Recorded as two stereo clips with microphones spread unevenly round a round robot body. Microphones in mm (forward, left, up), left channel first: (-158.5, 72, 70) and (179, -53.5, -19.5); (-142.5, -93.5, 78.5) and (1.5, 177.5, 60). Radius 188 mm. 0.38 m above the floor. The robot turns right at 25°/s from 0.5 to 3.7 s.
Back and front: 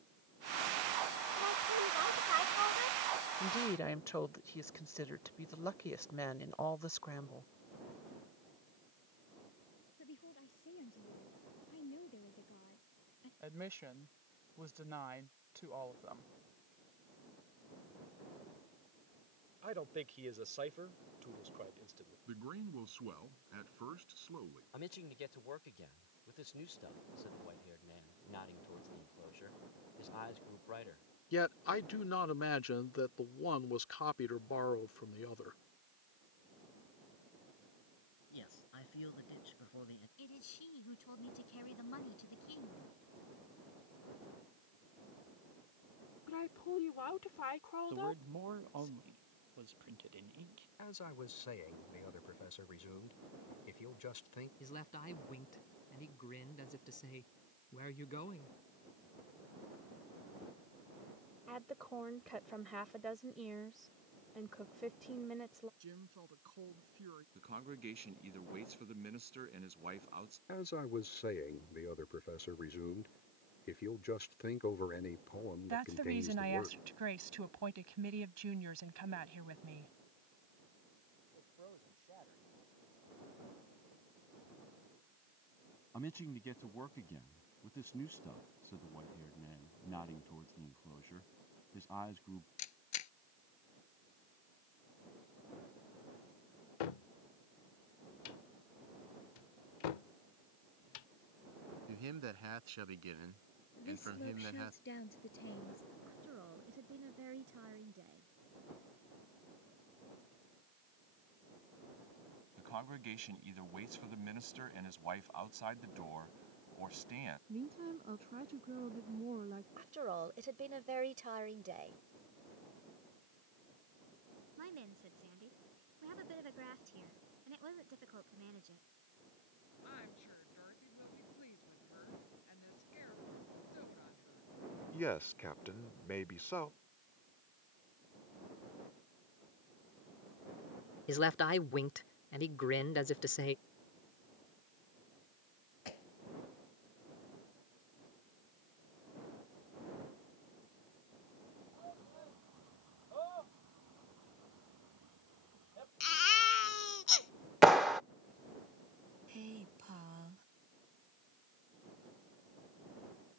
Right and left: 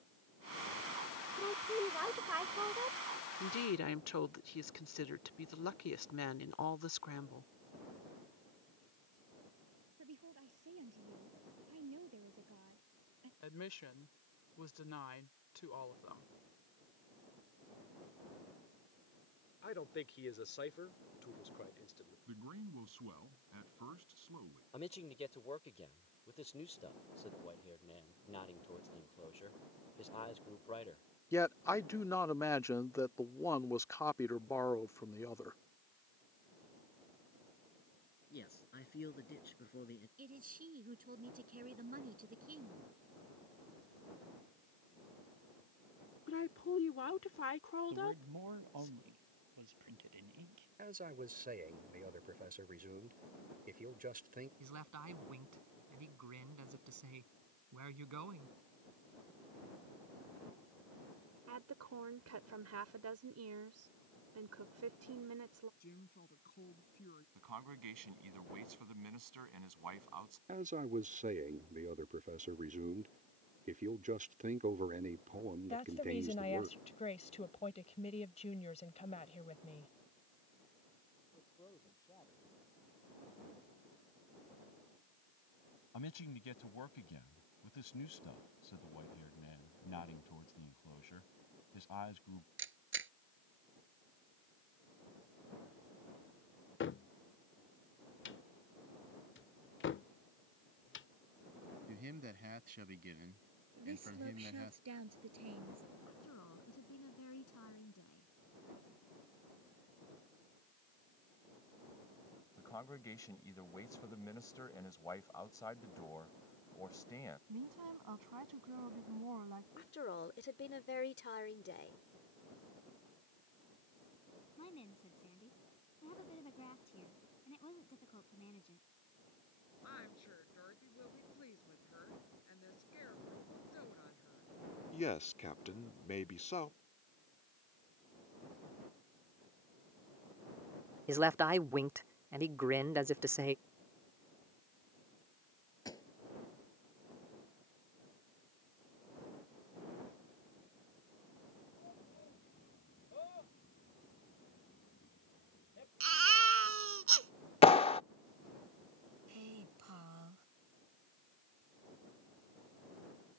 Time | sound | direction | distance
1.4 | a woman speaking | 45° right | ?
3.4 | a woman speaking | 115° right | ?
10.0 | a woman speaking | 105° left | ?
13.4 | a woman speaking | 90° right | ?
19.6 | a man speaking | 70° right | ?
22.3 | a man speaking | 15° left | ?
24.7 | a man speaking | 170° left | ?
31.3 | a man speaking | 165° left | ?
38.3 | a man speaking | 175° right | ?
40.2 | a man speaking | 125° left | ?
46.3 | a woman speaking | 150° right | ?
47.9 | a man speaking | 20° left | ?
50.8 | a man speaking | 115° left | ?
54.6 | a man speaking | 85° left | ?
61.5 | a woman speaking | 60° left | ?
65.8 | a woman speaking | 55° right | ?
67.3 | a man speaking | 50° left | ?
70.5 | a man speaking | 95° left | ?
75.7 | a woman speaking | 45° right | ?
81.3 | a man speaking | 40° right | ?
85.9 | a man speaking | 110° right | ?
92.6 | a camera shutter | 115° left | ?
96.8 | a cupboard door | 175° right | ?
101.9 | a man speaking | 5° right | ?
103.8 | a woman speaking | 100° left | ?
106.1 | a woman speaking | 70° right | ?
112.6 | a man speaking | 35° right | ?
117.5 | a woman speaking | 50° left | ?
119.8 | a woman speaking | 70° right | ?
124.6 | a woman speaking | 45° right | ?
129.8 | a woman speaking | 155° right | ?
134.9 | a man speaking | 85° right | ?
141.1 | a man speaking | 120° left | ?
145.8 | a pop | 165° left | ?
151.7 | a shout | 55° right | ?
156.0 | a baby crying | 105° left | ?
157.6 | a clap | 70° right | ?
159.3 | a woman speaking | 40° left | ?